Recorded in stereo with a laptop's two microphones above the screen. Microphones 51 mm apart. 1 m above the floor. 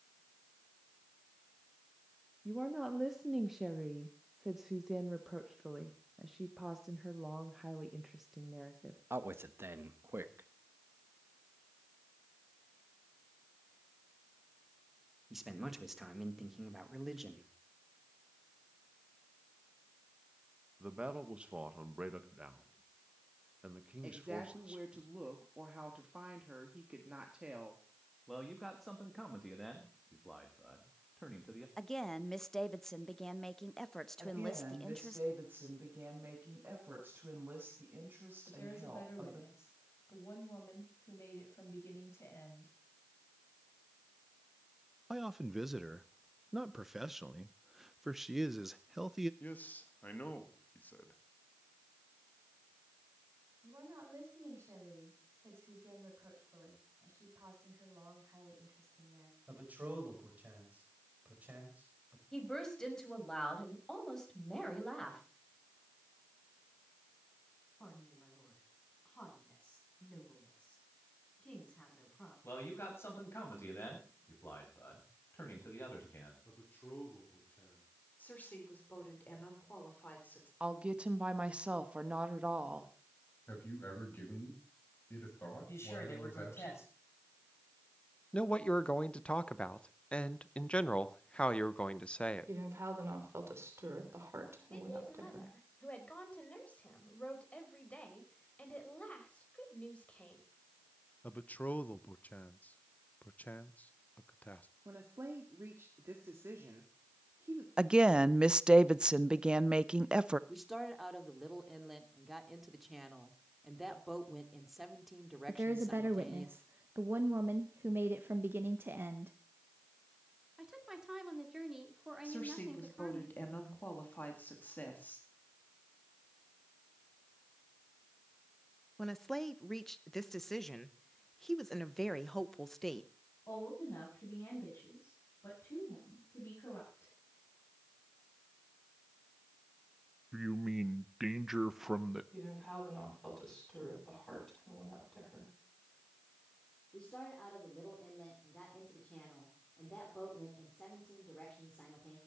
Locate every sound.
2.5 s a woman speaking: 5° right (ahead or behind), 0.9 m
9.1 s a man speaking: 60° right (ahead or behind), 1.0 m
15.3 s a man speaking: 5° right (ahead or behind), 1.4 m
20.8 s a man speaking: 25° right (ahead or behind), 1.2 m
24.0 s a woman speaking: 20° right (ahead or behind), 2 m
28.3 s a man speaking: centre (ahead or behind), 1.3 m
31.8 s a woman speaking: 10° left (ahead or behind), 0.9 m
34.2 s a woman speaking: 50° right (ahead or behind), 5 m
38.5 s a woman speaking: 75° left (ahead or behind), 5 m
45.1 s a man speaking: 5° right (ahead or behind), 0.5 m
49.4 s a man speaking: 40° left (ahead or behind), 1.6 m
53.6 s a woman speaking: 85° right, 6.5 m
59.5 s a man speaking: 40° right (ahead or behind), 4.5 m
62.3 s a woman speaking: 15° left (ahead or behind), 5.5 m
67.8 s a woman speaking: 30° left (ahead or behind), 8.5 m
72.4 s a man speaking: 65° left (ahead or behind), 7.5 m
76.5 s a man speaking: 40° left (ahead or behind), 3.5 m
78.2 s a woman speaking: 40° left (ahead or behind), 4 m
80.6 s a woman speaking: 25° right (ahead or behind), 1.0 m
83.5 s a man speaking: 50° left (ahead or behind), 7.5 m
85.7 s a man speaking: 75° left (ahead or behind), 6.5 m
88.3 s a man speaking: 25° left (ahead or behind), 0.7 m
92.5 s a woman speaking: 80° right, 3.5 m
94.7 s a woman speaking: 30° left (ahead or behind), 4.5 m
101.2 s a man speaking: 35° left (ahead or behind), 0.6 m
104.8 s a woman speaking: 75° right (ahead or behind), 1.8 m
107.8 s a woman speaking: 20° right (ahead or behind), 0.6 m
110.5 s a woman speaking: 5° right (ahead or behind), 2.5 m
115.5 s a woman speaking: 55° right (ahead or behind), 1.0 m
120.6 s a woman speaking: 10° right (ahead or behind), 3 m
122.2 s a woman speaking: 40° left (ahead or behind), 2 m
129.0 s a woman speaking: 10° left (ahead or behind), 0.9 m
133.5 s a woman speaking: 70° left (ahead or behind), 7.5 m
140.3 s a man speaking: 5° right (ahead or behind), 0.8 m
142.3 s a woman speaking: 10° left (ahead or behind), 7 m
146.9 s a woman speaking: 20° left (ahead or behind), 3 m